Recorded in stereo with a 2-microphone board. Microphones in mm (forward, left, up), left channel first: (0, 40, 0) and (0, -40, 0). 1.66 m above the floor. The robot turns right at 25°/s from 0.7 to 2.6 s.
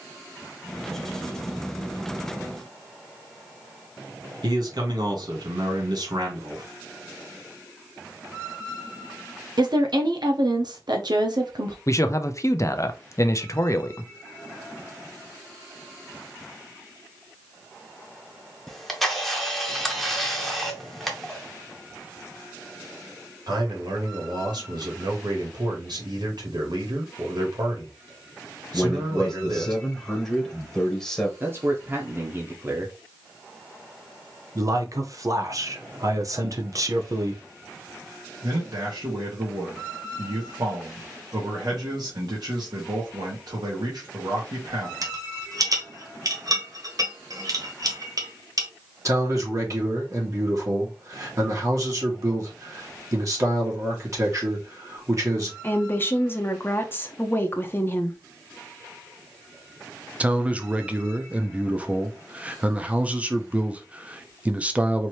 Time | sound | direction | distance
4.4 | a man speaking | 70° right (ahead or behind) | 2.0 m
9.6 | a woman speaking | 75° right (ahead or behind) | 1.1 m
11.9 | a man speaking | 45° left (ahead or behind) | 0.6 m
18.7 | a camera shutter | centre (ahead or behind) | 1.1 m
23.5 | a man speaking | 70° right (ahead or behind) | 1.8 m
28.7 | a man speaking | 5° left (ahead or behind) | 1.2 m
31.4 | a man speaking | 35° right (ahead or behind) | 1.0 m
34.5 | a man speaking | 50° right (ahead or behind) | 0.9 m
38.4 | a man speaking | 70° right (ahead or behind) | 1.8 m
45.0 | a rattle | 55° right (ahead or behind) | 1.4 m
49.0 | a man speaking | 50° right (ahead or behind) | 2 m
55.6 | a woman speaking | 30° left (ahead or behind) | 0.9 m
60.2 | a man speaking | 20° right (ahead or behind) | 0.7 m